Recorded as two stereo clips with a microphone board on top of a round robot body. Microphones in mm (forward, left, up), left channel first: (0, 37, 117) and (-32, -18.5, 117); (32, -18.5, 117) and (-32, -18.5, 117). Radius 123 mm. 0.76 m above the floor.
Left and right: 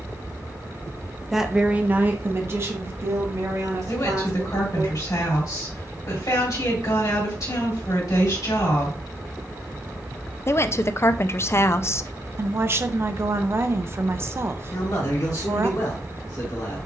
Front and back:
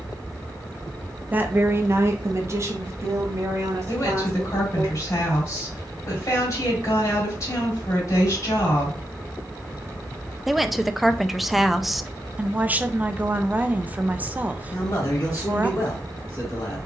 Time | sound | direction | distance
1.3 | a woman speaking | 155° left | 0.8 m
3.9 | a woman speaking | 35° left | 3 m
10.5 | a woman speaking | 90° left | 0.5 m
12.4 | a woman speaking | 130° right | 0.7 m
14.7 | a man speaking | 35° left | 3 m